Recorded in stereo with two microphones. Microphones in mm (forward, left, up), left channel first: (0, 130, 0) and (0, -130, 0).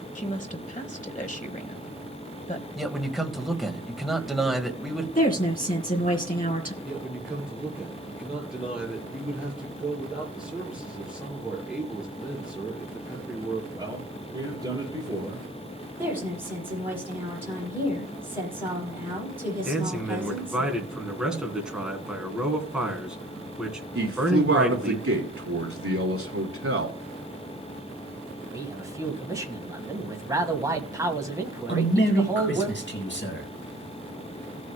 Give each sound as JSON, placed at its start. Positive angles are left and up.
{"t": 0.1, "sound": "a woman speaking", "side_deg": 30, "distance_m": 1.1}
{"t": 2.8, "sound": "a man speaking", "side_deg": 0, "distance_m": 1.3}
{"t": 5.2, "sound": "a woman speaking", "side_deg": 35, "distance_m": 3.0}
{"t": 6.8, "sound": "a man speaking", "side_deg": -5, "distance_m": 5.5}
{"t": 13.7, "sound": "a man speaking", "side_deg": -15, "distance_m": 6.0}
{"t": 16.0, "sound": "a woman speaking", "side_deg": -10, "distance_m": 7.5}
{"t": 19.6, "sound": "a man speaking", "side_deg": -5, "distance_m": 2.5}
{"t": 23.9, "sound": "a man speaking", "side_deg": -60, "distance_m": 3.0}
{"t": 28.5, "sound": "a man speaking", "side_deg": -15, "distance_m": 1.9}
{"t": 31.7, "sound": "a man speaking", "side_deg": 45, "distance_m": 2.5}